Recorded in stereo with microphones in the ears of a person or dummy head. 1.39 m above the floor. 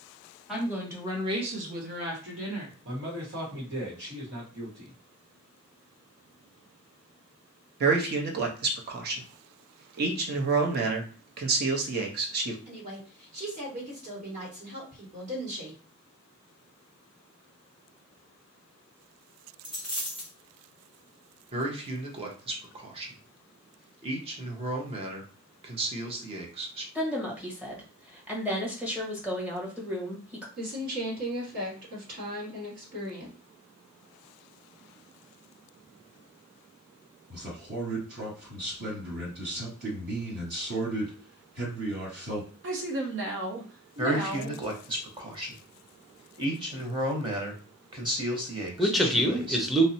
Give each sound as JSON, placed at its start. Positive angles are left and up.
{"t": 0.5, "sound": "a woman speaking", "side_deg": -10, "distance_m": 1.3}
{"t": 2.9, "sound": "a man speaking", "side_deg": -70, "distance_m": 1.2}
{"t": 7.8, "sound": "a man speaking", "side_deg": -55, "distance_m": 0.8}
{"t": 12.7, "sound": "a woman speaking", "side_deg": -45, "distance_m": 1.6}
{"t": 19.6, "sound": "a dropped coin", "side_deg": -10, "distance_m": 1.1}
{"t": 21.5, "sound": "a man speaking", "side_deg": -35, "distance_m": 0.9}
{"t": 26.9, "sound": "a woman speaking", "side_deg": -15, "distance_m": 1.1}
{"t": 30.6, "sound": "a woman speaking", "side_deg": -55, "distance_m": 1.4}
{"t": 37.3, "sound": "a man speaking", "side_deg": -55, "distance_m": 1.9}
{"t": 42.6, "sound": "a woman speaking", "side_deg": -70, "distance_m": 0.8}
{"t": 44.0, "sound": "a man speaking", "side_deg": -20, "distance_m": 0.7}
{"t": 48.8, "sound": "a man speaking", "side_deg": -5, "distance_m": 0.6}